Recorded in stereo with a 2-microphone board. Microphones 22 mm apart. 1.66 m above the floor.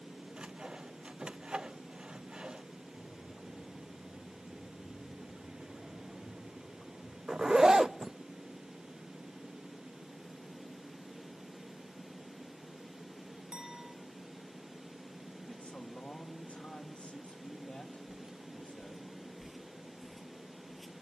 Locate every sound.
0.4 s sawing: 45° right (ahead or behind), 0.5 m
2.9 s breathing: 50° right (ahead or behind), 5 m
7.3 s a zipper: 35° right (ahead or behind), 0.5 m
13.5 s a clink: 50° right (ahead or behind), 3.5 m
15.5 s a man speaking: 75° left (ahead or behind), 2.5 m
18.1 s footsteps: 50° right (ahead or behind), 2.5 m; by 21.0 s 15° left (ahead or behind), 1.9 m